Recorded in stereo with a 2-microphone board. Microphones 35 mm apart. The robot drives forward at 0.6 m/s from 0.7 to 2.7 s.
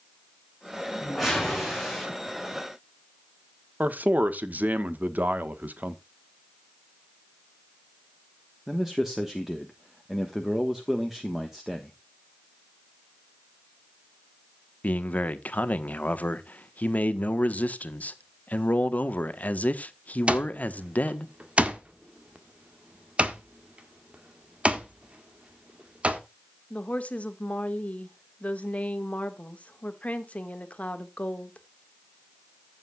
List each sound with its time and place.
1.0 s a whoosh: 5° right (ahead or behind), 6.5 m
3.8 s a man speaking: 60° right (ahead or behind), 1.2 m
8.7 s a man speaking: 5° right (ahead or behind), 1.2 m
14.8 s a man speaking: 50° left (ahead or behind), 1.1 m
20.3 s an alarm clock: 40° right (ahead or behind), 1.5 m
26.7 s a woman speaking: 40° left (ahead or behind), 1.6 m